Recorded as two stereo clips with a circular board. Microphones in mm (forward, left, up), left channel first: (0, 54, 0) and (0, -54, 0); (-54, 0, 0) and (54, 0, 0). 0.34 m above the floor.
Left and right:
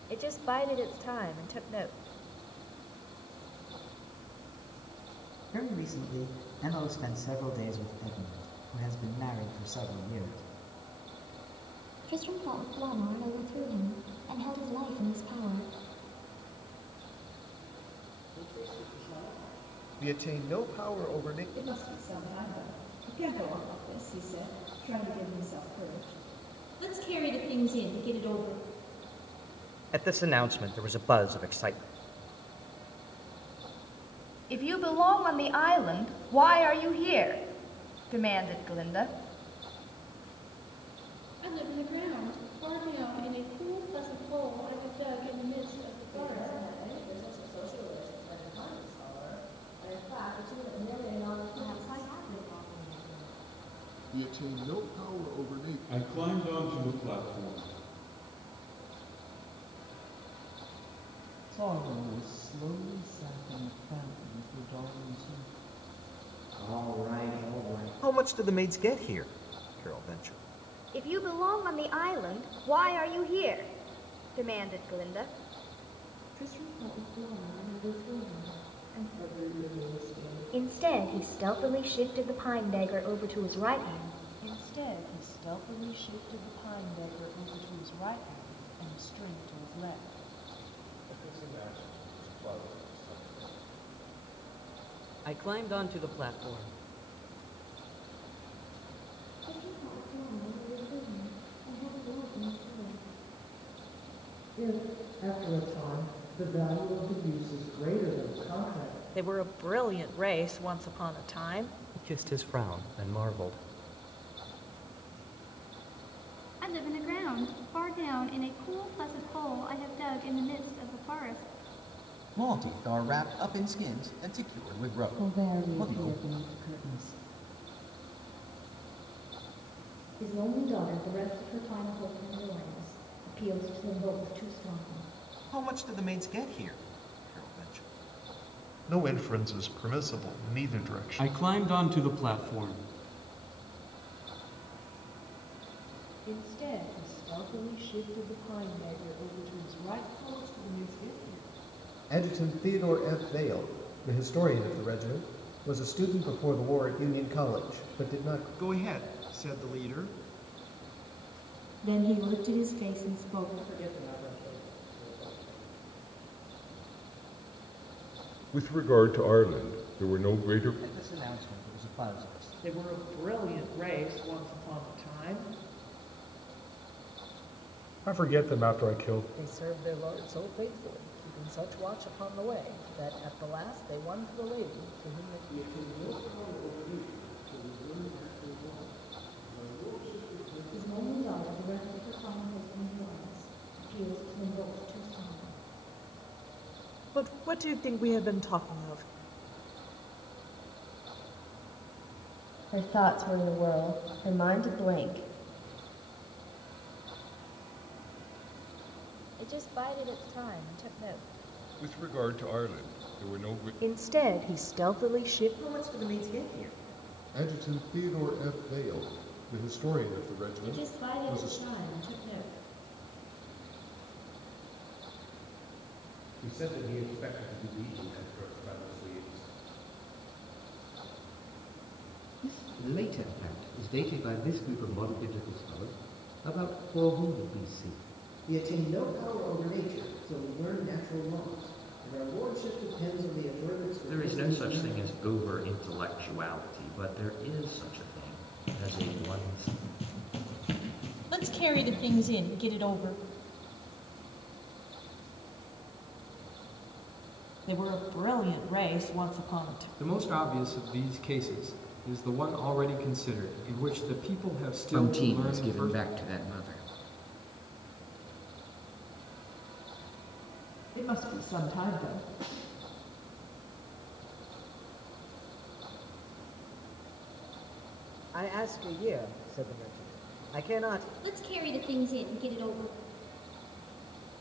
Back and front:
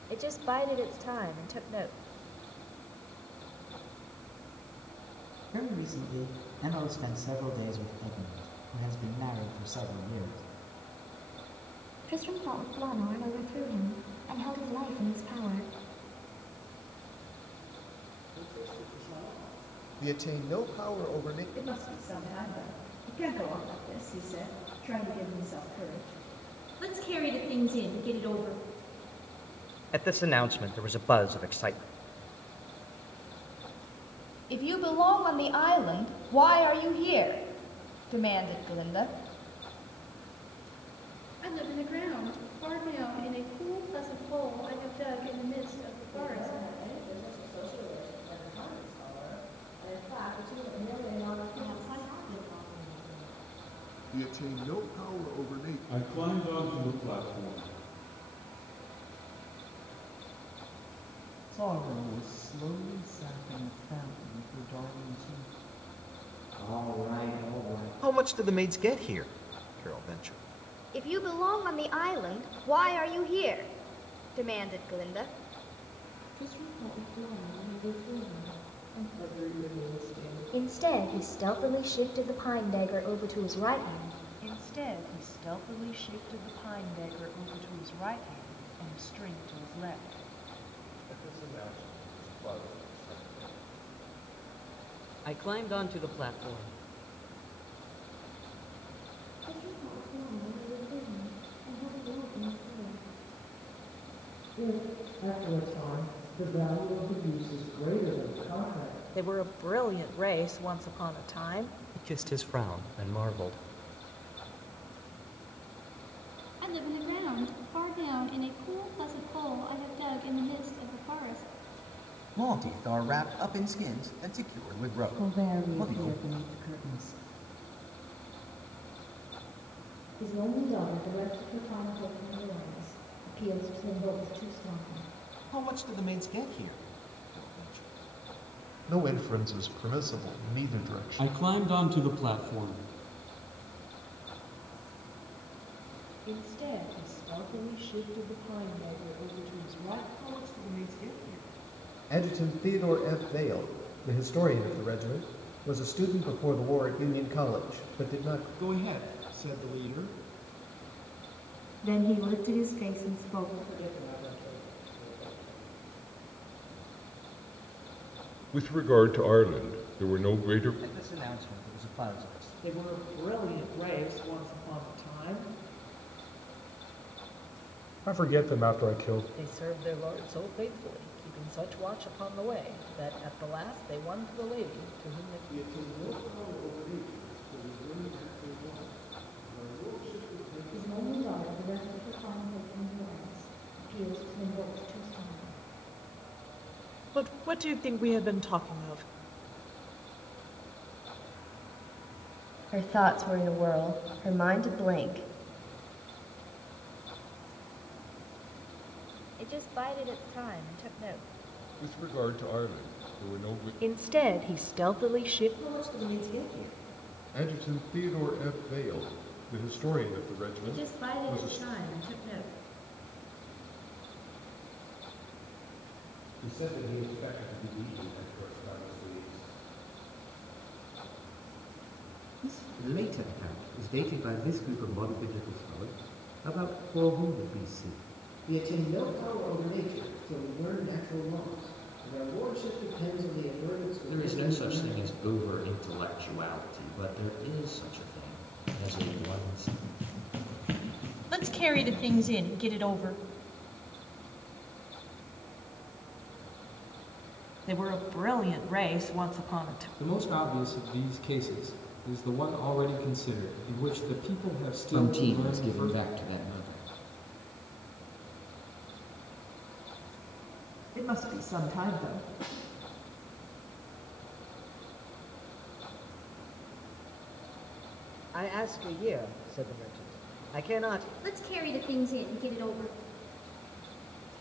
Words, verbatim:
It just bided its time and took note. Very recently, Emily spent several days with Edmund, who has been married for several years. Tristram fought with Fëanor and overthrew him, and held his life in his power. We attain no power over Nick. It must be some handle. You can't go off like this, he said, trying to give himself courage. Let's carry the things in to get it over. At this announcement, there was a buzz of excitement. If you belong on the island, why are you here? Demanded Glinda. I live in the ground, far down in a cool, pleasant hole I have dug in the midst of the forest. Any business or social relations that the harvest follow. And in fact, the two have nearly a number of plants I have no problem with. We attain no power over nature. I climbed onto the platform. Sorrow was slowly sapping the fountain of her darling's youth. All right, all right. How much do the maids get here? Carol ventured. If you belong on the island, why are you here? Demanded Glinda. Instead, he stealthily shifted the pine dagger over to his right hand. Instead, he stealthily shifted the pine dagger over to his right hand and the string to his left. I climbed onto the platform. If, after a time, the value of the use is greater than the contract. They were a brilliant race once upon a time. He kissed his frown and marveled. I live in the ground, far down in a cool, pleasant hole I have dug in the midst of the forest. Maw-teeth are wrapped up in skins and secured with rope. Will there reappear beneath the curtains. His lonely daughter, the rest of her final hope in the lands, appeals to them both too strongly. How much do the maids get here? No inference is permissible in either direction. I climbed onto the platform. Instead, he stealthily shifted the pine dagger over to his right. How much do the maids get here? Adjutant Theodore F. Vale, the historian of the regiment, was a student before the war at Union College, but did not... Go ahead, said the leader. Then he lifted his face and spoke. With regard to Ireland, there were no greater... At this announcement, there was a buzz. They were a brilliant race once upon a time. I forget them after I killed. They served their lord so faithfully, keeping such watch upon the way, that at the last they won to the lady to whom they... His only daughter, the rest of her family has been yours, appeals to them both too strongly. But what do you think we have been talking of? Her thoughts were in a whirl, her mind a blank. It just bided its time and took note. With regard to Ireland, there were no... Instead, he stealthily shifted... How much did the maids get here? Adjutant Theodore F. Vale, the historian of the regiment... It just bided its time and took note. He said that he expected to be beaten at first by the Swedes. This later act is dated by this group of modern biblical scholars about four hundred B C. We attain no power over nature till we learn natural laws, and our lordship depends on the affirmance... There is no such thing as over-intellectuality, but there is such a thing as a oneness. Let's carry the things in and get it over. They were a brilliant race once upon a time. The most obvious of these cases is the one already considered, in which the people have still to learn is given back to that mother. It must be some time, though. I ask a year, said the merchant. I cannot... Let's carry the things in and get it over.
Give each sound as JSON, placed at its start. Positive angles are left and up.
{"t": 0.1, "sound": "a woman speaking", "azimuth_deg": 35, "distance_m": 1.1}
{"t": 5.5, "sound": "a man speaking", "azimuth_deg": 40, "distance_m": 3.5}
{"t": 12.1, "sound": "a woman speaking", "azimuth_deg": -70, "distance_m": 3.0}
{"t": 18.4, "sound": "a man speaking", "azimuth_deg": 50, "distance_m": 8.0}
{"t": 20.0, "sound": "a man speaking", "azimuth_deg": 150, "distance_m": 1.5}
{"t": 21.6, "sound": "a woman speaking", "azimuth_deg": -105, "distance_m": 5.0}
{"t": 26.8, "sound": "a woman speaking", "azimuth_deg": 105, "distance_m": 5.0}
{"t": 29.9, "sound": "a man speaking", "azimuth_deg": -130, "distance_m": 0.9}
{"t": 34.5, "sound": "a woman speaking", "azimuth_deg": 165, "distance_m": 1.7}
{"t": 41.4, "sound": "a woman speaking", "azimuth_deg": -120, "distance_m": 7.0}
{"t": 46.1, "sound": "a woman speaking", "azimuth_deg": 135, "distance_m": 10.0}
{"t": 51.5, "sound": "a woman speaking", "azimuth_deg": 35, "distance_m": 10.0}
{"t": 54.1, "sound": "a man speaking", "azimuth_deg": -120, "distance_m": 3.0}
{"t": 55.9, "sound": "a man speaking", "azimuth_deg": -175, "distance_m": 8.0}
{"t": 61.5, "sound": "a woman speaking", "azimuth_deg": -110, "distance_m": 2.0}
{"t": 66.6, "sound": "a man speaking", "azimuth_deg": -150, "distance_m": 4.5}
{"t": 68.0, "sound": "a man speaking", "azimuth_deg": 70, "distance_m": 0.8}
{"t": 70.9, "sound": "a woman speaking", "azimuth_deg": -105, "distance_m": 0.9}
{"t": 76.4, "sound": "a woman speaking", "azimuth_deg": -150, "distance_m": 4.5}
{"t": 79.2, "sound": "a woman speaking", "azimuth_deg": -135, "distance_m": 8.0}
{"t": 80.5, "sound": "a woman speaking", "azimuth_deg": -150, "distance_m": 1.7}
{"t": 84.4, "sound": "a woman speaking", "azimuth_deg": 100, "distance_m": 2.0}
{"t": 91.1, "sound": "a man speaking", "azimuth_deg": -115, "distance_m": 9.5}
{"t": 95.2, "sound": "a man speaking", "azimuth_deg": -125, "distance_m": 1.1}
{"t": 99.4, "sound": "a woman speaking", "azimuth_deg": 80, "distance_m": 5.5}
{"t": 104.6, "sound": "a woman speaking", "azimuth_deg": 155, "distance_m": 5.5}
{"t": 109.2, "sound": "a woman speaking", "azimuth_deg": 175, "distance_m": 0.9}
{"t": 112.0, "sound": "a man speaking", "azimuth_deg": -110, "distance_m": 0.9}
{"t": 116.6, "sound": "a woman speaking", "azimuth_deg": 15, "distance_m": 2.5}
{"t": 122.4, "sound": "a man speaking", "azimuth_deg": -50, "distance_m": 1.9}
{"t": 125.2, "sound": "a woman speaking", "azimuth_deg": -60, "distance_m": 1.9}
{"t": 130.2, "sound": "a woman speaking", "azimuth_deg": 170, "distance_m": 7.5}
{"t": 135.5, "sound": "a man speaking", "azimuth_deg": -170, "distance_m": 1.8}
{"t": 138.9, "sound": "a man speaking", "azimuth_deg": 0, "distance_m": 2.0}
{"t": 141.2, "sound": "a man speaking", "azimuth_deg": -10, "distance_m": 2.5}
{"t": 146.3, "sound": "a woman speaking", "azimuth_deg": 40, "distance_m": 7.0}
{"t": 150.2, "sound": "a man speaking", "azimuth_deg": 95, "distance_m": 3.0}
{"t": 152.1, "sound": "a man speaking", "azimuth_deg": 135, "distance_m": 1.8}
{"t": 158.6, "sound": "a man speaking", "azimuth_deg": -5, "distance_m": 2.5}
{"t": 161.8, "sound": "a woman speaking", "azimuth_deg": -110, "distance_m": 3.5}
{"t": 163.6, "sound": "a man speaking", "azimuth_deg": 160, "distance_m": 8.0}
{"t": 168.5, "sound": "a man speaking", "azimuth_deg": 105, "distance_m": 1.1}
{"t": 170.8, "sound": "a man speaking", "azimuth_deg": -55, "distance_m": 1.9}
{"t": 172.6, "sound": "a woman speaking", "azimuth_deg": -165, "distance_m": 5.5}
{"t": 178.1, "sound": "a man speaking", "azimuth_deg": 145, "distance_m": 1.4}
{"t": 179.4, "sound": "a man speaking", "azimuth_deg": -70, "distance_m": 1.3}
{"t": 185.5, "sound": "a man speaking", "azimuth_deg": 100, "distance_m": 6.5}
{"t": 190.7, "sound": "a woman speaking", "azimuth_deg": 95, "distance_m": 9.5}
{"t": 197.2, "sound": "a woman speaking", "azimuth_deg": 70, "distance_m": 0.9}
{"t": 202.7, "sound": "a woman speaking", "azimuth_deg": 95, "distance_m": 2.0}
{"t": 209.4, "sound": "a woman speaking", "azimuth_deg": -65, "distance_m": 1.3}
{"t": 211.8, "sound": "a man speaking", "azimuth_deg": -170, "distance_m": 1.4}
{"t": 213.8, "sound": "a woman speaking", "azimuth_deg": -65, "distance_m": 1.0}
{"t": 215.6, "sound": "a man speaking", "azimuth_deg": 155, "distance_m": 4.5}
{"t": 217.3, "sound": "a man speaking", "azimuth_deg": -110, "distance_m": 1.7}
{"t": 220.6, "sound": "a woman speaking", "azimuth_deg": 105, "distance_m": 5.5}
{"t": 226.4, "sound": "a man speaking", "azimuth_deg": 165, "distance_m": 6.5}
{"t": 232.4, "sound": "a man speaking", "azimuth_deg": 60, "distance_m": 4.0}
{"t": 238.5, "sound": "a man speaking", "azimuth_deg": 150, "distance_m": 6.5}
{"t": 244.1, "sound": "a man speaking", "azimuth_deg": 165, "distance_m": 4.5}
{"t": 248.7, "sound": "running footsteps", "azimuth_deg": 85, "distance_m": 3.5}
{"t": 251.3, "sound": "a woman speaking", "azimuth_deg": 100, "distance_m": 1.7}
{"t": 257.7, "sound": "a woman speaking", "azimuth_deg": 95, "distance_m": 1.9}
{"t": 260.0, "sound": "a man speaking", "azimuth_deg": -170, "distance_m": 4.0}
{"t": 264.9, "sound": "a man speaking", "azimuth_deg": 175, "distance_m": 3.0}
{"t": 270.9, "sound": "a woman speaking", "azimuth_deg": 60, "distance_m": 2.5}
{"t": 272.4, "sound": "a snare drum", "azimuth_deg": -140, "distance_m": 9.0}
{"t": 278.3, "sound": "a man speaking", "azimuth_deg": -65, "distance_m": 1.1}
{"t": 281.2, "sound": "a woman speaking", "azimuth_deg": -115, "distance_m": 4.5}